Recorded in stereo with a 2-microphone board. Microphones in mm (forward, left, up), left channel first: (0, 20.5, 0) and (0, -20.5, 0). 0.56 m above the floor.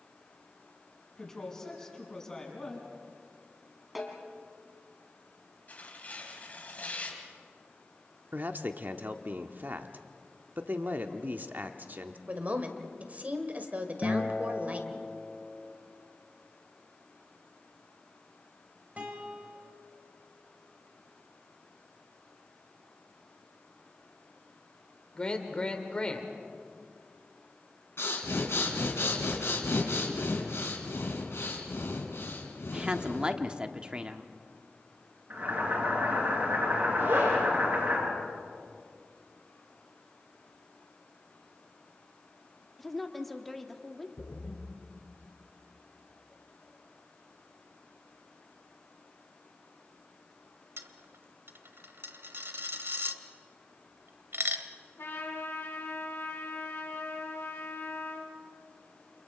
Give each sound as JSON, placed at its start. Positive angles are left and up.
{"t": 1.2, "sound": "a woman speaking", "side_deg": 15, "distance_m": 5.0}
{"t": 4.0, "sound": "a snare drum", "side_deg": 0, "distance_m": 4.0}
{"t": 5.7, "sound": "tearing paper", "side_deg": 40, "distance_m": 3.5}
{"t": 8.3, "sound": "a man speaking", "side_deg": -45, "distance_m": 1.0}
{"t": 12.3, "sound": "a woman speaking", "side_deg": -35, "distance_m": 1.9}
{"t": 14.0, "sound": "a guitar", "side_deg": 25, "distance_m": 1.6}
{"t": 19.0, "sound": "a guitar", "side_deg": -40, "distance_m": 3.5}
{"t": 25.1, "sound": "a man speaking", "side_deg": 25, "distance_m": 2.5}
{"t": 28.0, "sound": "breathing", "side_deg": 80, "distance_m": 3.5}
{"t": 32.7, "sound": "a woman speaking", "side_deg": -20, "distance_m": 1.0}
{"t": 35.3, "sound": "boiling", "side_deg": -50, "distance_m": 9.0}
{"t": 37.0, "sound": "a zipper", "side_deg": -70, "distance_m": 7.5}
{"t": 42.8, "sound": "a woman speaking", "side_deg": 5, "distance_m": 1.3}
{"t": 44.2, "sound": "a splash", "side_deg": 80, "distance_m": 6.0}
{"t": 50.8, "sound": "a dropped coin", "side_deg": -75, "distance_m": 1.0}
{"t": 55.0, "sound": "a trumpet", "side_deg": 80, "distance_m": 4.5}